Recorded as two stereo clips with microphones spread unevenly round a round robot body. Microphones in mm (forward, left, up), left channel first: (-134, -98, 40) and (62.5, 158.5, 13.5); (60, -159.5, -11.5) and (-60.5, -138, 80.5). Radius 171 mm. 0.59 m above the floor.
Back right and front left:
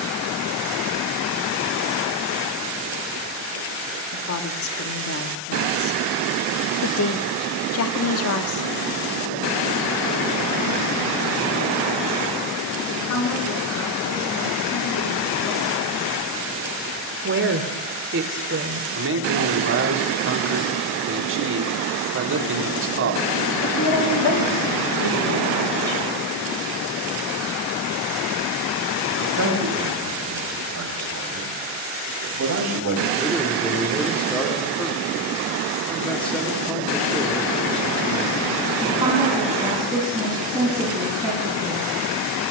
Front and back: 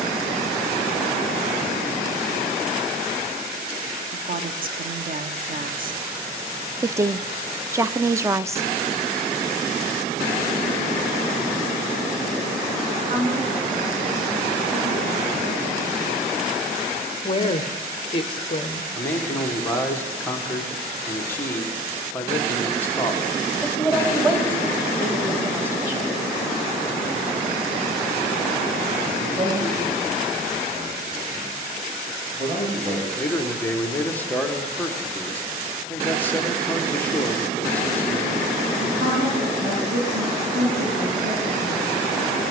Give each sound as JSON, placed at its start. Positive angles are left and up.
{"t": 4.1, "sound": "a woman speaking", "azimuth_deg": -155, "distance_m": 1.5}
{"t": 6.8, "sound": "a woman speaking", "azimuth_deg": -90, "distance_m": 0.8}
{"t": 12.9, "sound": "a woman speaking", "azimuth_deg": -165, "distance_m": 7.5}
{"t": 17.2, "sound": "a woman speaking", "azimuth_deg": 0, "distance_m": 1.4}
{"t": 18.9, "sound": "a man speaking", "azimuth_deg": 15, "distance_m": 1.9}
{"t": 23.6, "sound": "a woman speaking", "azimuth_deg": -105, "distance_m": 4.0}
{"t": 29.2, "sound": "a man speaking", "azimuth_deg": 90, "distance_m": 4.5}
{"t": 33.2, "sound": "a man speaking", "azimuth_deg": -35, "distance_m": 1.9}
{"t": 38.8, "sound": "a woman speaking", "azimuth_deg": 130, "distance_m": 5.0}